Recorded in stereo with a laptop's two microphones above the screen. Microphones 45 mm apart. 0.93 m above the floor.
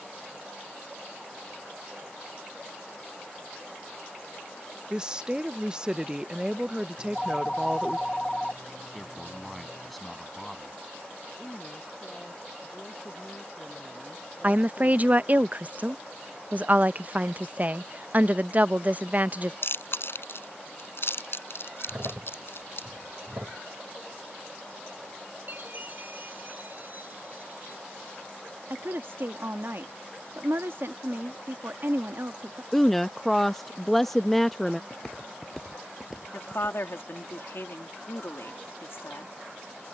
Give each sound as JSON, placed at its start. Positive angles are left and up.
{"t": 4.9, "sound": "a woman speaking", "side_deg": -20}
{"t": 7.0, "sound": "a phone ringing", "side_deg": 15}
{"t": 8.9, "sound": "a man speaking", "side_deg": 0}
{"t": 11.4, "sound": "a woman speaking", "side_deg": 25}
{"t": 14.4, "sound": "a woman speaking", "side_deg": -40}
{"t": 19.6, "sound": "chewing", "side_deg": 60}
{"t": 21.9, "sound": "a crack", "side_deg": -45}
{"t": 25.5, "sound": "a chime", "side_deg": -45}
{"t": 28.7, "sound": "a woman speaking", "side_deg": -60}
{"t": 32.7, "sound": "a woman speaking", "side_deg": 5}
{"t": 34.9, "sound": "footsteps", "side_deg": 20}
{"t": 36.3, "sound": "a woman speaking", "side_deg": 65}